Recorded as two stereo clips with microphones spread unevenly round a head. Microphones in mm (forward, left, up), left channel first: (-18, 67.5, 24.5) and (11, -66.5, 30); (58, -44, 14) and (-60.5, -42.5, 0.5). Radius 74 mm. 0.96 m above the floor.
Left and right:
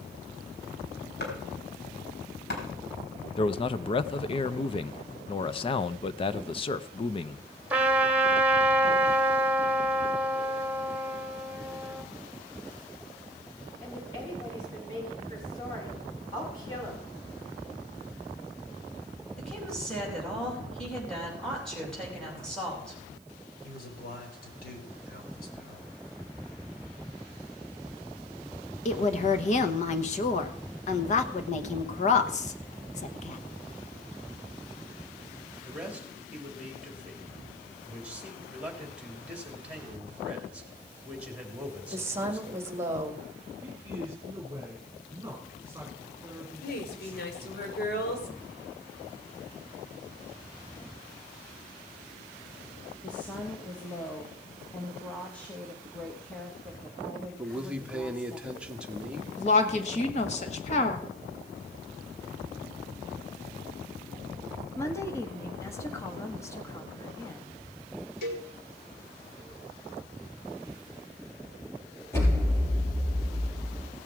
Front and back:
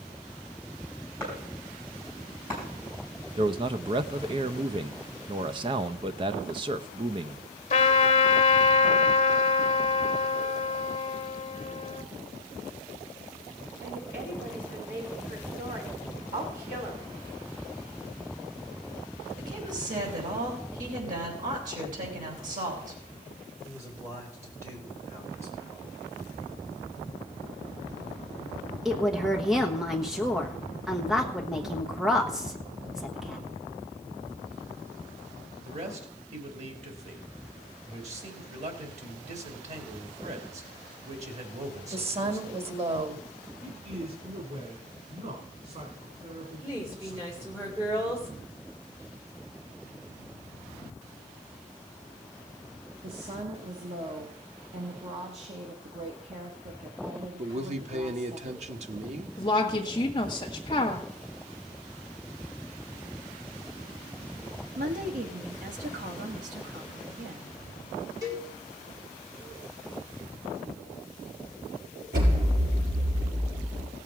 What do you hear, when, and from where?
1.2 s chopping: 100° left, 3.5 m
3.4 s a man speaking: 140° left, 0.6 m
7.7 s a trumpet: straight ahead, 1.2 m
13.8 s a woman speaking: 165° left, 7 m
19.4 s a woman speaking: 175° right, 5.5 m
23.6 s a man speaking: 105° left, 4 m
28.9 s a woman speaking: 95° left, 1.1 m
35.6 s a man speaking: 160° right, 2.5 m
41.9 s a woman speaking: 150° right, 1.9 m
43.6 s a man speaking: 150° right, 3.5 m
46.6 s a woman speaking: 105° left, 3.5 m
53.0 s a woman speaking: straight behind, 1.5 m
57.4 s a man speaking: 160° right, 1.1 m
59.4 s a woman speaking: 65° left, 1.5 m
64.8 s a woman speaking: 170° left, 1.6 m
68.2 s a cowbell: 115° left, 2.5 m
72.1 s an explosion: 175° left, 6 m